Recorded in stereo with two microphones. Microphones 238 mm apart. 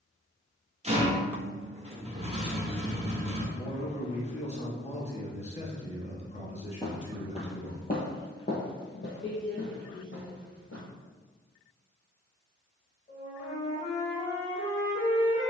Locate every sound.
0.8 s a rattle: 25° right (ahead or behind), 0.7 m
3.5 s a man speaking: 30° left (ahead or behind), 1.0 m
6.8 s footsteps: 15° left (ahead or behind), 1.1 m; by 10.8 s 65° left (ahead or behind), 2.5 m
13.1 s a flute: 35° left (ahead or behind), 1.7 m